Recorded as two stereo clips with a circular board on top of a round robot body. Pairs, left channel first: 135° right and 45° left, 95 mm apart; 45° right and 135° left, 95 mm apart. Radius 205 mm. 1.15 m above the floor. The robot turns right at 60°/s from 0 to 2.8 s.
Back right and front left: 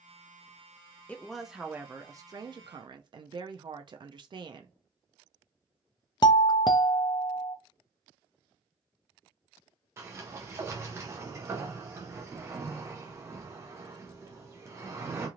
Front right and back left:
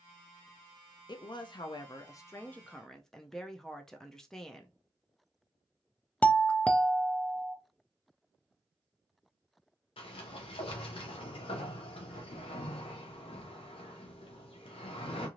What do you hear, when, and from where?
1.1 s a woman speaking: 65° right, 0.5 m; by 4.7 s 40° left, 0.5 m
6.2 s a doorbell: 115° right, 0.5 m
10.0 s a sliding door: 20° right, 0.5 m